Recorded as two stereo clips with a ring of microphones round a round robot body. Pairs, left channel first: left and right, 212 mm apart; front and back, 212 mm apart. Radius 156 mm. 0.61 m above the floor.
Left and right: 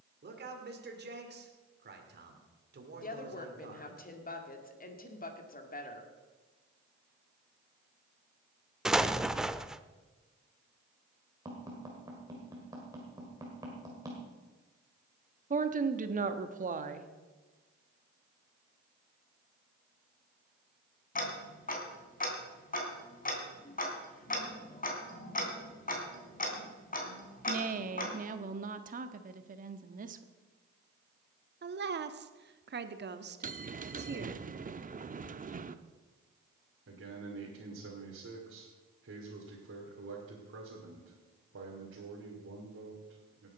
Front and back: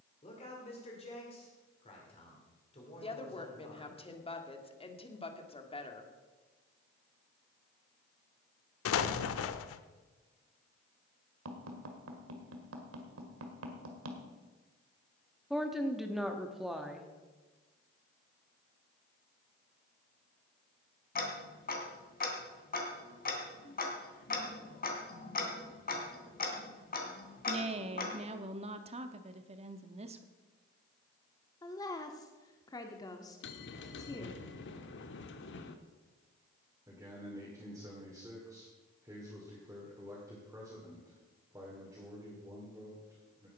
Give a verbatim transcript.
Look out, Mister Jenks! cried Tom, to warn The other those on workmen have guard. tin buckets, and tin buckets are better. Thornton did not reply. Nay, now we'll not talk of it if it ends in this way. Alas! cried the ghost. It's here. Again in eighteen seventy-six, Hayes was declared elected president by a majority of one vote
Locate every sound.
0.2 s a man speaking: 65° right, 2.5 m
3.0 s a woman speaking: 55° left, 2.0 m
8.8 s an explosion: straight ahead, 0.7 m
11.4 s tapping: 170° right, 1.6 m
15.5 s a woman speaking: 90° right, 1.0 m
21.1 s ticking: 45° left, 3 m
27.5 s a woman speaking: 125° right, 0.8 m
31.6 s a woman speaking: 70° right, 1.0 m
33.4 s a bell: 40° right, 0.7 m
36.9 s a man speaking: 100° right, 2 m